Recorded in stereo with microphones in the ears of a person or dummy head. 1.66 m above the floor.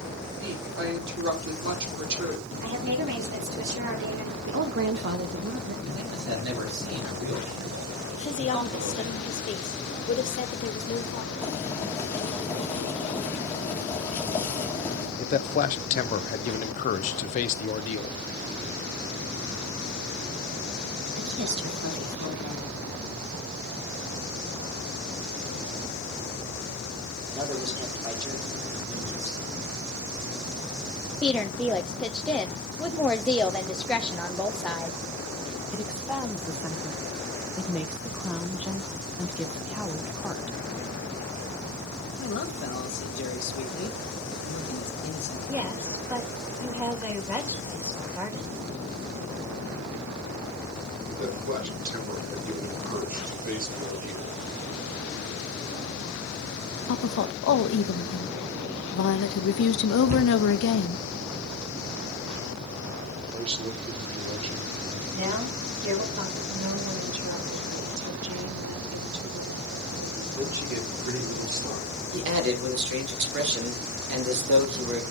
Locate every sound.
0.4 s a woman speaking: 70° right (ahead or behind), 6.5 m
2.6 s a woman speaking: 65° right (ahead or behind), 4.5 m
4.5 s a woman speaking: 50° right (ahead or behind), 0.8 m
5.8 s a man speaking: 85° right, 4 m
8.1 s a woman speaking: 40° left (ahead or behind), 1.2 m
11.4 s boiling: 10° left (ahead or behind), 1.4 m
15.2 s a man speaking: 40° left (ahead or behind), 0.7 m
21.2 s a woman speaking: 55° right (ahead or behind), 2.5 m
27.3 s a man speaking: 15° right (ahead or behind), 3 m
31.2 s a woman speaking: centre (ahead or behind), 0.6 m
35.7 s a woman speaking: 5° right (ahead or behind), 0.8 m
42.2 s a man speaking: 50° left (ahead or behind), 1.1 m
45.5 s a woman speaking: 15° right (ahead or behind), 2.5 m
51.1 s a man speaking: 50° right (ahead or behind), 6.5 m
56.9 s a woman speaking: 60° left (ahead or behind), 0.7 m
60.1 s a cupboard door: 40° right (ahead or behind), 5 m
63.3 s a man speaking: 30° right (ahead or behind), 1.3 m
65.1 s a woman speaking: 50° right (ahead or behind), 5.5 m
66.5 s a woman speaking: 75° right (ahead or behind), 3 m
70.4 s a man speaking: 50° right (ahead or behind), 3 m
72.1 s a man speaking: 65° right (ahead or behind), 2.5 m